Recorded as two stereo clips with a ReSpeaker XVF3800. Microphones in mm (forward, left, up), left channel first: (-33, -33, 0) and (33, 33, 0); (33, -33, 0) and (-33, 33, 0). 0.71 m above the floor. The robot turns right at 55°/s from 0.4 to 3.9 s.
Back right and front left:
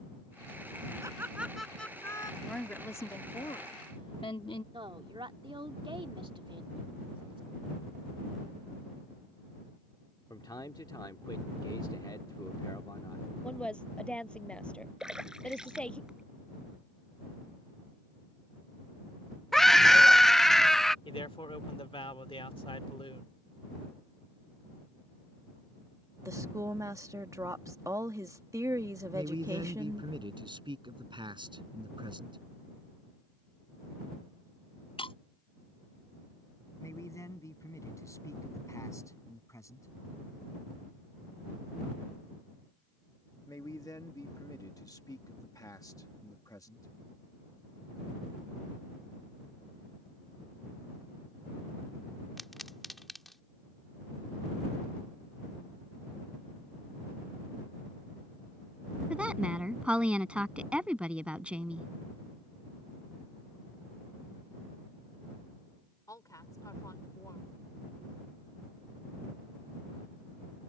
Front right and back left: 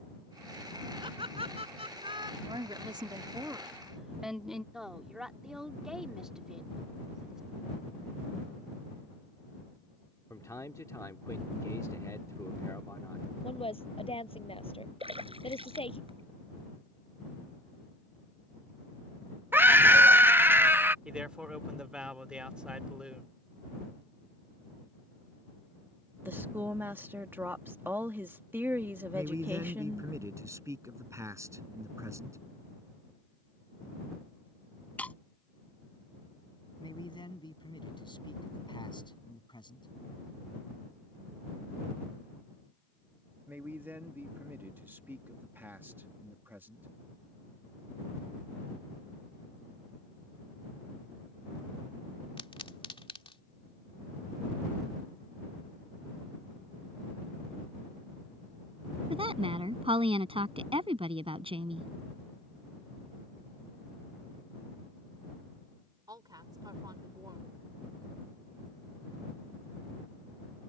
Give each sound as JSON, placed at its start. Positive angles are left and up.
{"t": 1.0, "sound": "laughter", "azimuth_deg": 100}
{"t": 2.4, "sound": "a woman speaking", "azimuth_deg": 135}
{"t": 4.7, "sound": "a woman speaking", "azimuth_deg": 50}
{"t": 10.3, "sound": "a man speaking", "azimuth_deg": -95}
{"t": 13.4, "sound": "a woman speaking", "azimuth_deg": -55}
{"t": 15.0, "sound": "a splash", "azimuth_deg": 130}
{"t": 19.5, "sound": "a scream", "azimuth_deg": 145}
{"t": 21.1, "sound": "a man speaking", "azimuth_deg": -145}
{"t": 26.2, "sound": "a woman speaking", "azimuth_deg": 80}
{"t": 29.1, "sound": "a man speaking", "azimuth_deg": 75}
{"t": 35.0, "sound": "breaking glass", "azimuth_deg": -120}
{"t": 36.8, "sound": "a man speaking", "azimuth_deg": -80}
{"t": 43.5, "sound": "a man speaking", "azimuth_deg": -165}
{"t": 52.4, "sound": "a pop", "azimuth_deg": -45}
{"t": 59.1, "sound": "a woman speaking", "azimuth_deg": 125}
{"t": 66.1, "sound": "a woman speaking", "azimuth_deg": 175}